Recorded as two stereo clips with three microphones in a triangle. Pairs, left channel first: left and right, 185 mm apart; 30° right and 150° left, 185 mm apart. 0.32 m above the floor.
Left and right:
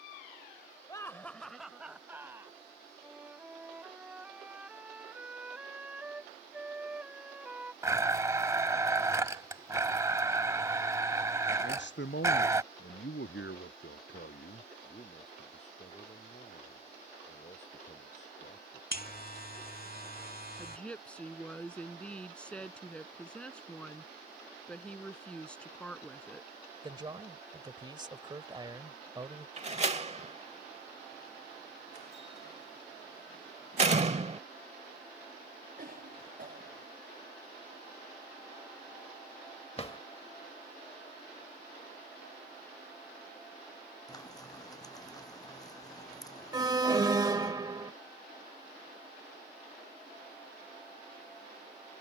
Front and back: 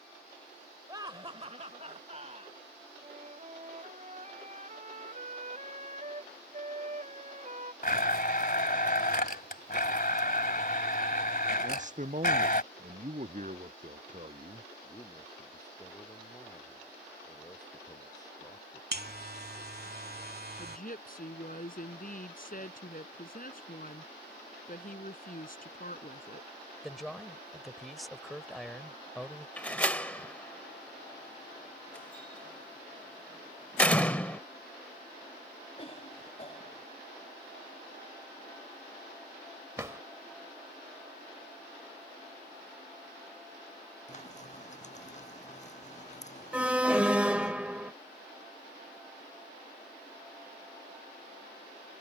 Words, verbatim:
Ask them only, and you will hear what they'll tell you. You must have discovered a mine, or else become distracted. A gypsy was indeed said to have possessed one, but he refused to part with it. Then drawing the piece of curved iron out of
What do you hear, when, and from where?
0.9 s laughter: 120° left; by 2.6 s 165° right
3.0 s a flute: 170° right
7.8 s a blender: 20° right
11.6 s a man speaking: 100° left
14.8 s a man speaking: 40° left
18.9 s a buzzer: 125° left
20.6 s a woman speaking: 5° left
26.8 s a man speaking: 120° right
29.6 s a door slam: 110° right
35.8 s a cough: 80° right
39.8 s a drawer: 90° left
44.1 s frying: 20° left
46.5 s an alarm: 135° right